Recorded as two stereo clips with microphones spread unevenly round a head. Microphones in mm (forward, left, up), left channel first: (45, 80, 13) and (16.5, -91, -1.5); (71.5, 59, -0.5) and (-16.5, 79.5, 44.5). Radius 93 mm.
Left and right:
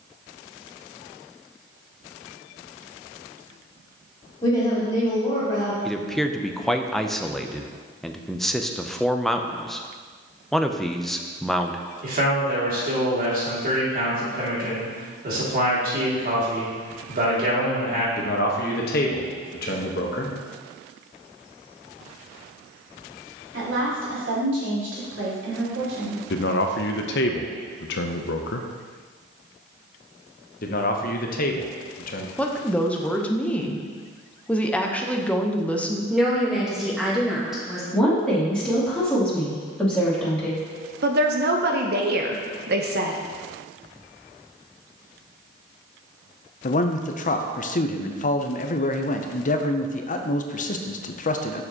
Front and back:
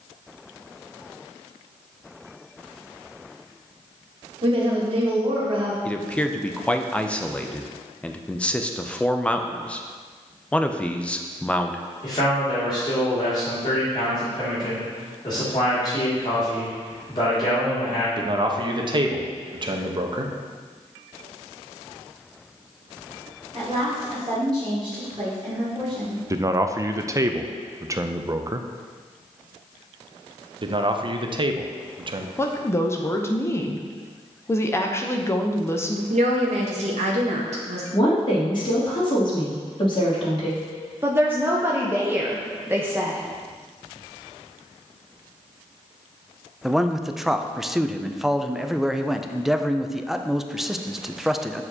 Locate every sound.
4.4 s a woman speaking: 150° left, 1.9 m
5.8 s a man speaking: 15° right, 0.5 m
12.0 s a man speaking: 60° right, 2.5 m
18.2 s a man speaking: 125° left, 1.1 m
23.5 s a woman speaking: 130° right, 2.5 m
26.3 s a man speaking: 95° left, 0.6 m
30.6 s a man speaking: 120° left, 0.7 m
32.4 s a woman speaking: 5° right, 0.8 m
36.1 s a woman speaking: 175° left, 1.2 m
37.9 s a woman speaking: 5° right, 3 m
41.0 s a woman speaking: 105° right, 0.8 m
46.6 s a man speaking: 50° left, 0.5 m